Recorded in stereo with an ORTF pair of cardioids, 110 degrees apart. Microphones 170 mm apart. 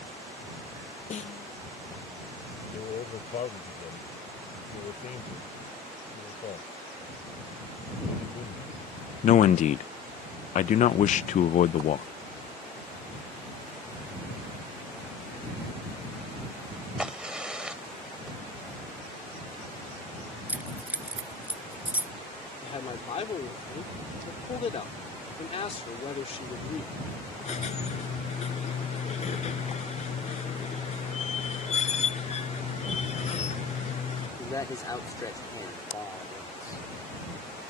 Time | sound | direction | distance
1.1 | a snare drum | 45° left | ?
2.7 | a man speaking | 45° left | ?
9.2 | a man speaking | 45° left | ?
17.0 | a crack | 5° right | ?
20.5 | keys jangling | 10° right | ?
22.6 | a man speaking | 35° left | ?
27.4 | a squeak | 40° left | ?
34.4 | a man speaking | 20° left | ?